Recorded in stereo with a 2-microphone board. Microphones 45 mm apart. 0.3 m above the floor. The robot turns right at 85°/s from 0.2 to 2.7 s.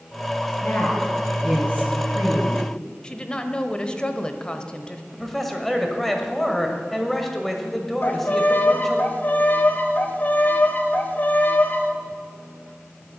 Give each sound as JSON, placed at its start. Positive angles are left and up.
{"t": 0.6, "sound": "a woman speaking", "side_deg": 45, "distance_m": 4.0}
{"t": 3.0, "sound": "a woman speaking", "side_deg": 20, "distance_m": 1.0}
{"t": 5.1, "sound": "a man speaking", "side_deg": 5, "distance_m": 1.5}
{"t": 8.0, "sound": "a violin", "side_deg": 45, "distance_m": 1.3}